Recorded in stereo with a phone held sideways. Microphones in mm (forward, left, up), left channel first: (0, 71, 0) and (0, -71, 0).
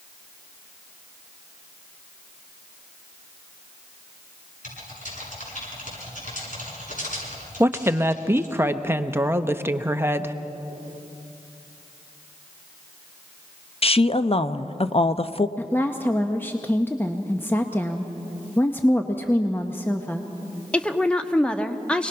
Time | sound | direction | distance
4.6 | typing on a keyboard | 70° left (ahead or behind) | 8.5 m
7.6 | a woman speaking | 15° right (ahead or behind) | 0.8 m
13.8 | a woman speaking | 45° left (ahead or behind) | 0.7 m
15.6 | a woman speaking | 15° left (ahead or behind) | 0.8 m
20.7 | a woman speaking | 10° left (ahead or behind) | 1.1 m